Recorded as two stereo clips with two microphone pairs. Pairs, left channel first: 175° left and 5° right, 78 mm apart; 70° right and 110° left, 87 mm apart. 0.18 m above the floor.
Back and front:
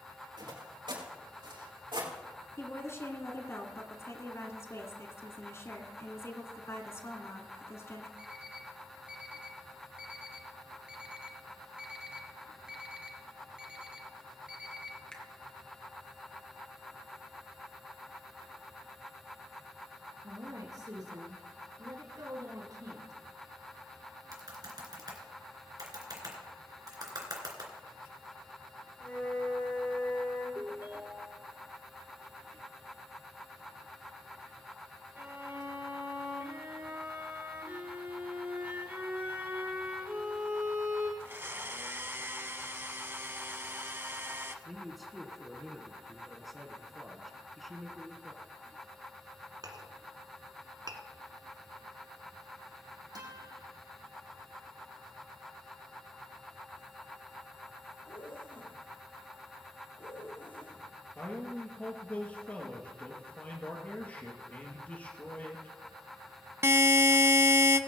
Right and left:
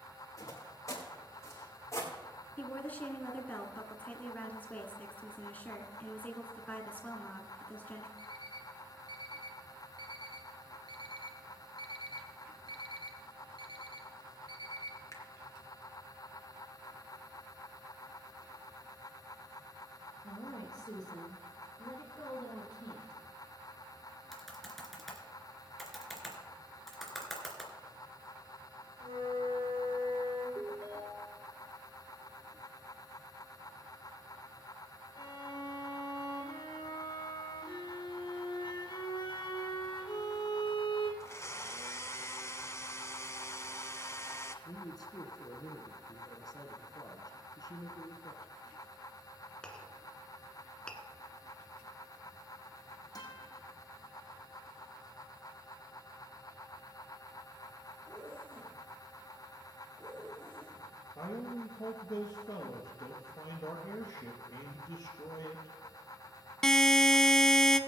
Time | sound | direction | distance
0.4 | footsteps | 25° right | 4.5 m
2.6 | a woman speaking | 140° right | 1.9 m
8.2 | an alarm clock | 80° right | 1.5 m
15.1 | a finger snap | 110° right | 2.0 m
20.2 | a woman speaking | 35° right | 3.5 m
24.3 | typing on a keyboard | 15° left | 3 m
29.0 | a flute | 100° left | 6 m
30.6 | a ringtone | 55° left | 0.9 m
35.2 | a violin | 65° right | 3 m
41.2 | a blender | 45° right | 0.8 m
44.6 | a man speaking | 95° right | 1.9 m
49.6 | a clink | 5° left | 1.5 m
53.1 | a guitar | 30° right | 5.5 m
58.0 | a zipper | 175° left | 2.5 m
61.1 | a man speaking | 125° right | 2.5 m
66.6 | a buzzer | straight ahead | 0.6 m